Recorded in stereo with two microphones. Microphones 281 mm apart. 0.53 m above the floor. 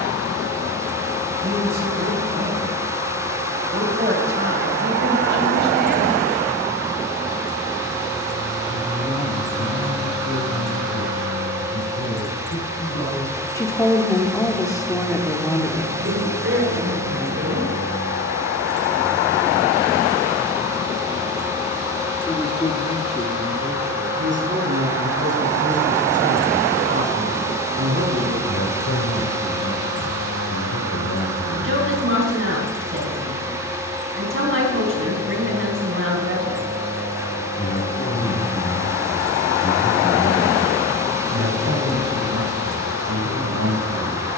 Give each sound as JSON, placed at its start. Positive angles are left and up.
{"t": 1.3, "sound": "a man speaking", "side_deg": -35, "distance_m": 3.5}
{"t": 4.0, "sound": "a woman speaking", "side_deg": -35, "distance_m": 3.0}
{"t": 8.7, "sound": "a man speaking", "side_deg": 55, "distance_m": 4.5}
{"t": 13.6, "sound": "a woman speaking", "side_deg": 10, "distance_m": 1.3}
{"t": 16.0, "sound": "a woman speaking", "side_deg": -50, "distance_m": 7.0}
{"t": 22.3, "sound": "a man speaking", "side_deg": 20, "distance_m": 1.2}
{"t": 24.2, "sound": "a man speaking", "side_deg": -40, "distance_m": 4.0}
{"t": 28.5, "sound": "a man speaking", "side_deg": 60, "distance_m": 2.0}
{"t": 31.6, "sound": "a woman speaking", "side_deg": -45, "distance_m": 5.0}
{"t": 37.6, "sound": "a man speaking", "side_deg": 30, "distance_m": 5.0}
{"t": 41.3, "sound": "a man speaking", "side_deg": -60, "distance_m": 3.5}